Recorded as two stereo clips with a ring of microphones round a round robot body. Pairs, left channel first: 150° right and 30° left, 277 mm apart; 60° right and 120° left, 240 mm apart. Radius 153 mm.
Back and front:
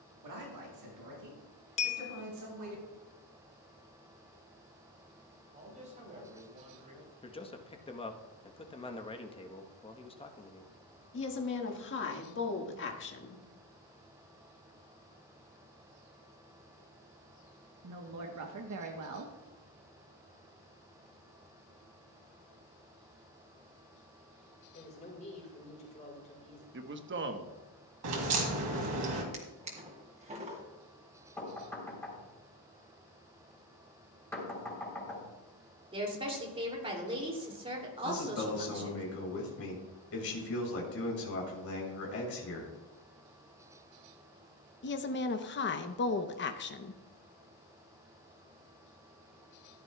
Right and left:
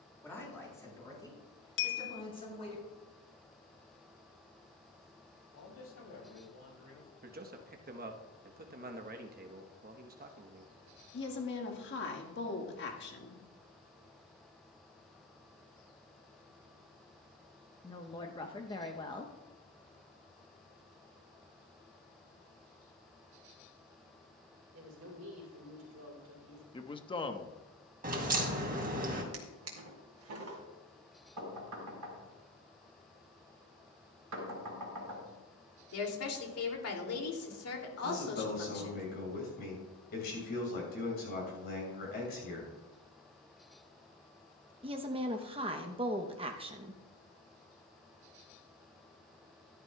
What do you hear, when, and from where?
0.2 s a man speaking: 25° left, 6 m; by 2.8 s 5° left, 6.5 m
1.8 s a bell: 90° right, 1.1 m
5.5 s a man speaking: 35° right, 5.5 m
7.2 s a man speaking: 150° left, 1.0 m
11.1 s a woman speaking: 105° right, 1.7 m
17.8 s a woman speaking: 10° left, 1.1 m
24.7 s a woman speaking: 145° left, 4 m
26.7 s a man speaking: 5° left, 1.1 m
28.0 s a crack: 65° left, 2 m
29.3 s a drawer: 100° left, 2 m
31.4 s knocking: 130° left, 3 m
35.9 s a woman speaking: 40° right, 2.5 m
38.0 s a man speaking: 115° right, 3 m
44.8 s a woman speaking: straight behind, 0.8 m